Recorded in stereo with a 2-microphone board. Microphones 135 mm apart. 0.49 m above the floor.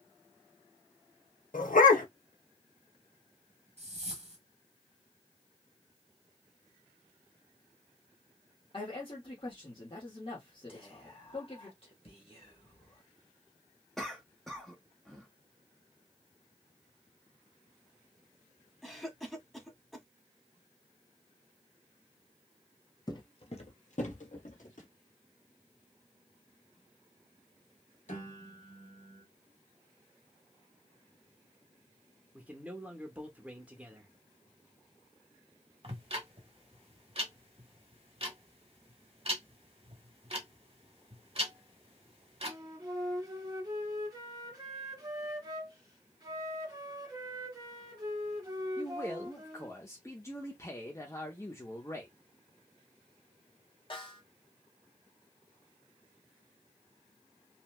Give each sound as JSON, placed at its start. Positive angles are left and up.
{"t": 1.5, "sound": "a dog barking", "side_deg": 85, "distance_m": 0.6}
{"t": 3.8, "sound": "a whoosh", "side_deg": -55, "distance_m": 0.9}
{"t": 8.7, "sound": "a man speaking", "side_deg": 40, "distance_m": 1.2}
{"t": 10.7, "sound": "whispering", "side_deg": 45, "distance_m": 1.4}
{"t": 14.0, "sound": "a cough", "side_deg": 0, "distance_m": 1.0}
{"t": 18.8, "sound": "a cough", "side_deg": 0, "distance_m": 0.9}
{"t": 23.1, "sound": "footsteps", "side_deg": 30, "distance_m": 0.6}
{"t": 28.1, "sound": "a piano", "side_deg": 65, "distance_m": 1.3}
{"t": 32.3, "sound": "a man speaking", "side_deg": -10, "distance_m": 0.7}
{"t": 35.8, "sound": "ticking", "side_deg": -45, "distance_m": 1.0}
{"t": 42.4, "sound": "a flute", "side_deg": -25, "distance_m": 1.5}
{"t": 48.8, "sound": "a man speaking", "side_deg": 20, "distance_m": 0.8}
{"t": 53.9, "sound": "a snare drum", "side_deg": 40, "distance_m": 0.9}